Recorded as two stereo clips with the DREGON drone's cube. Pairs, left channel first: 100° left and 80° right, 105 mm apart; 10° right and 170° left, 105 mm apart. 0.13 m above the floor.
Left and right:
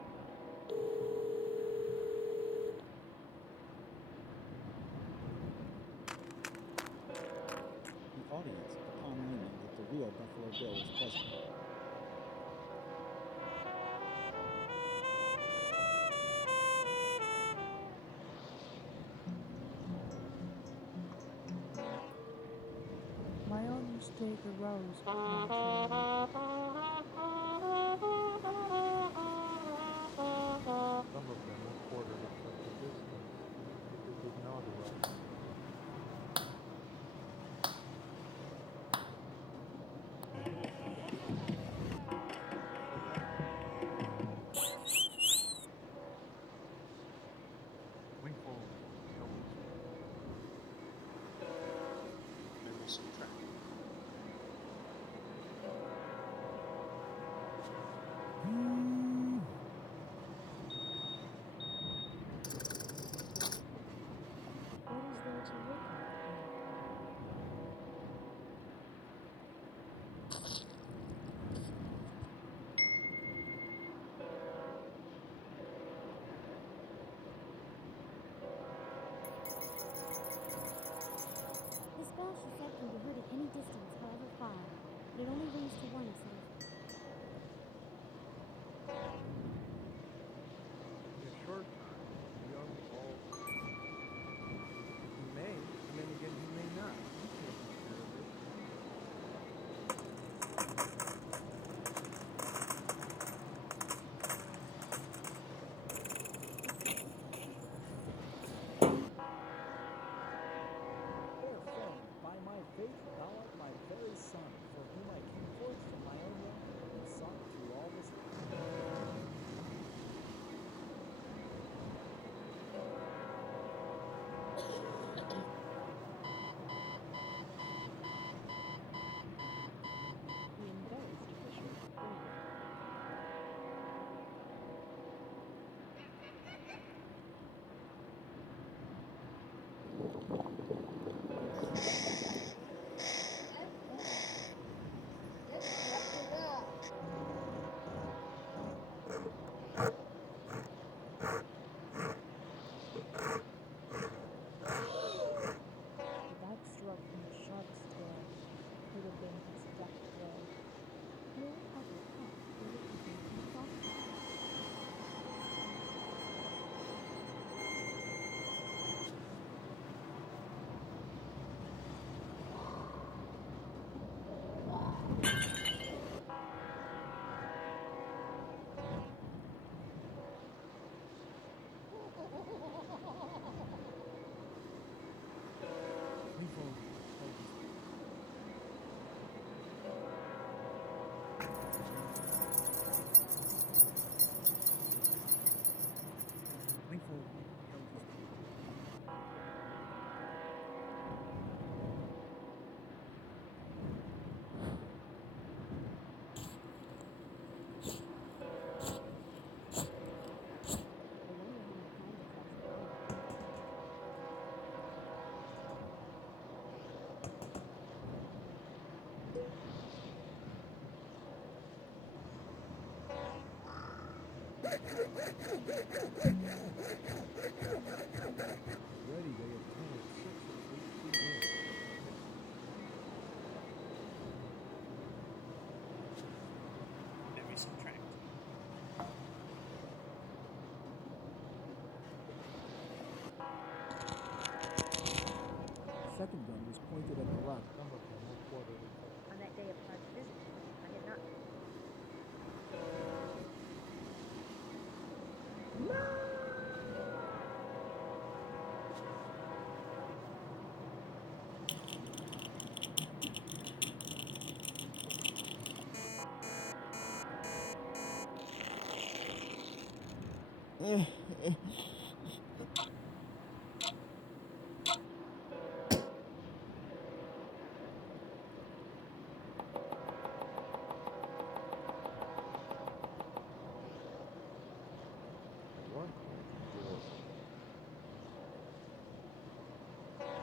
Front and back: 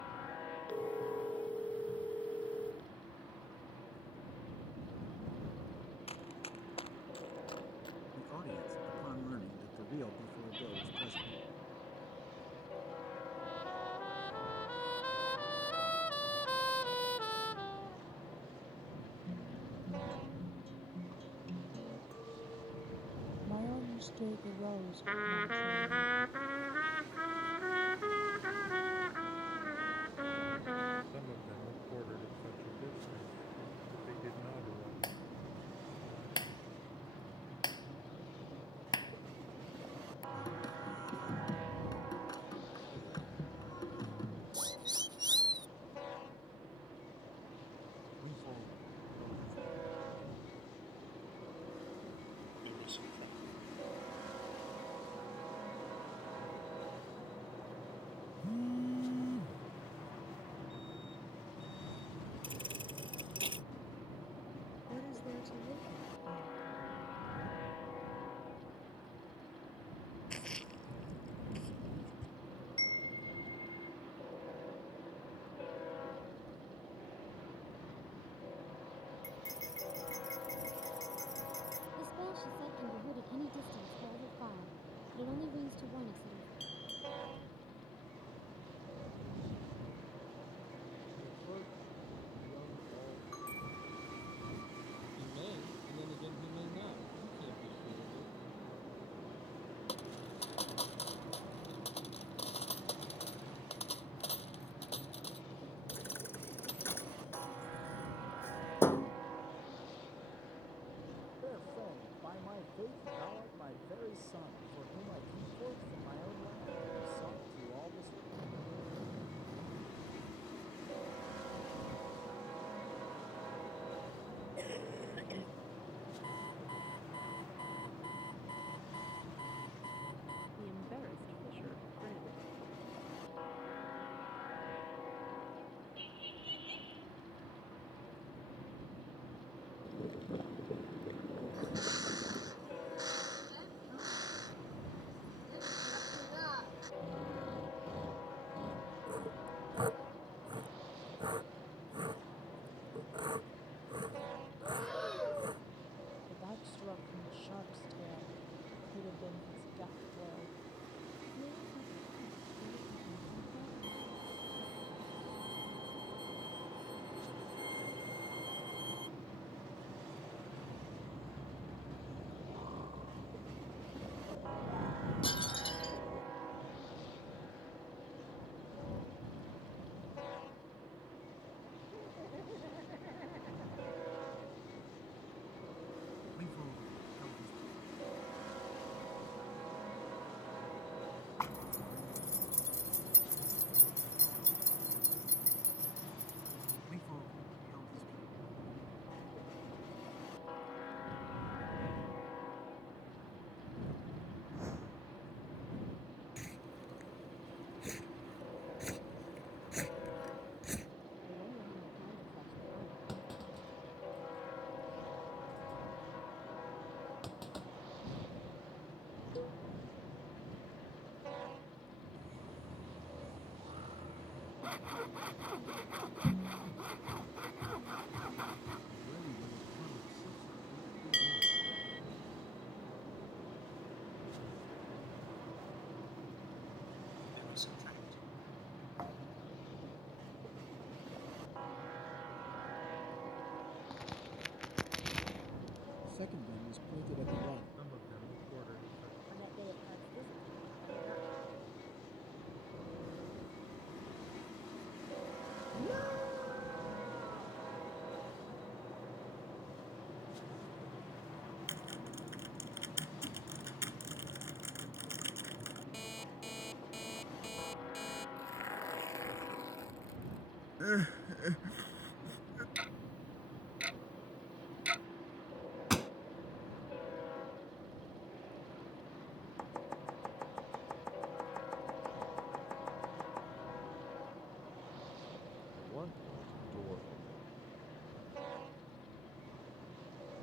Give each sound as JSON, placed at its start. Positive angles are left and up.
{"t": 0.7, "sound": "a phone ringing", "azimuth_deg": -85}
{"t": 6.1, "sound": "running footsteps", "azimuth_deg": 5}
{"t": 8.2, "sound": "a man speaking", "azimuth_deg": -65}
{"t": 10.5, "sound": "laughter", "azimuth_deg": -110}
{"t": 13.4, "sound": "a trumpet", "azimuth_deg": -85}
{"t": 19.3, "sound": "a guitar", "azimuth_deg": 160}
{"t": 22.1, "sound": "a clink", "azimuth_deg": -75}
{"t": 23.5, "sound": "a woman speaking", "azimuth_deg": 155}
{"t": 25.1, "sound": "a trumpet", "azimuth_deg": -115}
{"t": 31.1, "sound": "a man speaking", "azimuth_deg": -125}
{"t": 35.0, "sound": "a clap", "azimuth_deg": -55}
{"t": 40.3, "sound": "singing", "azimuth_deg": 20}
{"t": 44.5, "sound": "a siren", "azimuth_deg": 125}
{"t": 48.2, "sound": "a man speaking", "azimuth_deg": -165}
{"t": 52.6, "sound": "a man speaking", "azimuth_deg": 145}
{"t": 58.4, "sound": "a phone buzzing", "azimuth_deg": -40}
{"t": 60.7, "sound": "a fire alarm", "azimuth_deg": -170}
{"t": 62.4, "sound": "a thud", "azimuth_deg": 140}
{"t": 64.9, "sound": "a woman speaking", "azimuth_deg": -100}
{"t": 70.3, "sound": "a splash", "azimuth_deg": 70}
{"t": 72.8, "sound": "a chime", "azimuth_deg": -50}
{"t": 79.2, "sound": "cutlery clinking", "azimuth_deg": -65}
{"t": 82.0, "sound": "a woman speaking", "azimuth_deg": 140}
{"t": 86.6, "sound": "a bell", "azimuth_deg": -15}
{"t": 91.1, "sound": "a man speaking", "azimuth_deg": 5}
{"t": 93.3, "sound": "a bell", "azimuth_deg": 40}
{"t": 95.2, "sound": "a man speaking", "azimuth_deg": 165}
{"t": 99.9, "sound": "a dropped coin", "azimuth_deg": -15}
{"t": 105.9, "sound": "a thud", "azimuth_deg": -80}
{"t": 111.4, "sound": "a man speaking", "azimuth_deg": 110}
{"t": 118.3, "sound": "an explosion", "azimuth_deg": -140}
{"t": 124.6, "sound": "a cough", "azimuth_deg": 105}
{"t": 126.2, "sound": "an alarm clock", "azimuth_deg": -50}
{"t": 130.6, "sound": "a woman speaking", "azimuth_deg": -105}
{"t": 136.0, "sound": "laughter", "azimuth_deg": -160}
{"t": 139.8, "sound": "boiling", "azimuth_deg": -40}
{"t": 141.5, "sound": "a bird", "azimuth_deg": 135}
{"t": 147.0, "sound": "a drill", "azimuth_deg": 150}
{"t": 149.1, "sound": "sawing", "azimuth_deg": -145}
{"t": 154.6, "sound": "breathing", "azimuth_deg": -95}
{"t": 156.3, "sound": "a woman speaking", "azimuth_deg": -100}
{"t": 161.4, "sound": "a woman speaking", "azimuth_deg": 30}
{"t": 163.8, "sound": "a violin", "azimuth_deg": -145}
{"t": 170.7, "sound": "laughter", "azimuth_deg": 155}
{"t": 175.2, "sound": "dishes clattering", "azimuth_deg": 20}
{"t": 181.9, "sound": "laughter", "azimuth_deg": -120}
{"t": 186.4, "sound": "a man speaking", "azimuth_deg": -65}
{"t": 191.4, "sound": "a zipper", "azimuth_deg": -50}
{"t": 196.9, "sound": "a man speaking", "azimuth_deg": 80}
{"t": 204.4, "sound": "a whoosh", "azimuth_deg": -125}
{"t": 206.4, "sound": "a whoosh", "azimuth_deg": 85}
{"t": 211.3, "sound": "a woman speaking", "azimuth_deg": 130}
{"t": 213.1, "sound": "a clunk", "azimuth_deg": 80}
{"t": 219.3, "sound": "a cowbell", "azimuth_deg": -40}
{"t": 222.2, "sound": "laughter", "azimuth_deg": 165}
{"t": 224.6, "sound": "scissors", "azimuth_deg": 110}
{"t": 228.9, "sound": "a man speaking", "azimuth_deg": -30}
{"t": 231.1, "sound": "a bell", "azimuth_deg": -130}
{"t": 237.4, "sound": "a man speaking", "azimuth_deg": 150}
{"t": 239.0, "sound": "a thud", "azimuth_deg": -135}
{"t": 243.9, "sound": "a crack", "azimuth_deg": -95}
{"t": 246.0, "sound": "a man speaking", "azimuth_deg": 165}
{"t": 247.8, "sound": "a man speaking", "azimuth_deg": 140}
{"t": 249.3, "sound": "a woman speaking", "azimuth_deg": -145}
{"t": 255.7, "sound": "a scream", "azimuth_deg": -135}
{"t": 261.7, "sound": "typing on a keyboard", "azimuth_deg": 110}
{"t": 265.9, "sound": "an alarm clock", "azimuth_deg": 80}
{"t": 268.4, "sound": "tearing paper", "azimuth_deg": -70}
{"t": 270.8, "sound": "crying", "azimuth_deg": 115}
{"t": 272.8, "sound": "ticking", "azimuth_deg": 95}
{"t": 275.9, "sound": "a pop", "azimuth_deg": -100}
{"t": 279.6, "sound": "chopping", "azimuth_deg": -95}
{"t": 285.8, "sound": "a man speaking", "azimuth_deg": -100}